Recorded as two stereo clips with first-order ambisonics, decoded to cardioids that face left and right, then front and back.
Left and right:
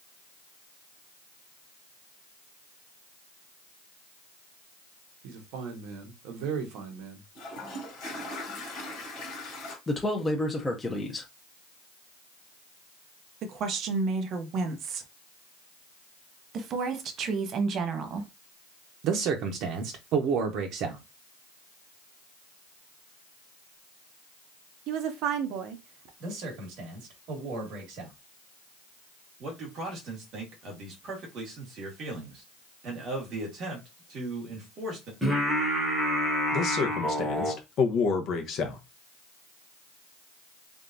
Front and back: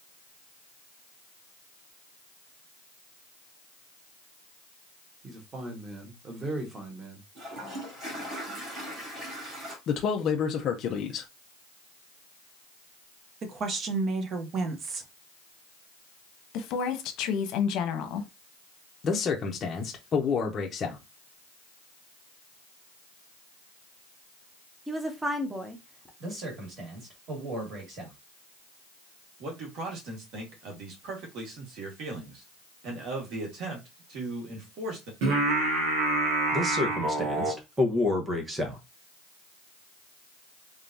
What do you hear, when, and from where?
5.2 s a man speaking: 110° right, 1.2 m
7.3 s a toilet flushing: 130° left, 2.5 m
9.9 s a man speaking: 15° left, 0.6 m
13.4 s a woman speaking: 130° right, 0.7 m
16.5 s a woman speaking: 35° right, 0.8 m
19.0 s a man speaking: 65° right, 0.7 m
24.9 s a woman speaking: 100° right, 0.7 m
26.2 s a man speaking: 130° right, 1.8 m
29.4 s a man speaking: 145° right, 1.7 m
35.2 s singing: straight behind, 1.7 m
36.5 s a man speaking: 110° left, 0.9 m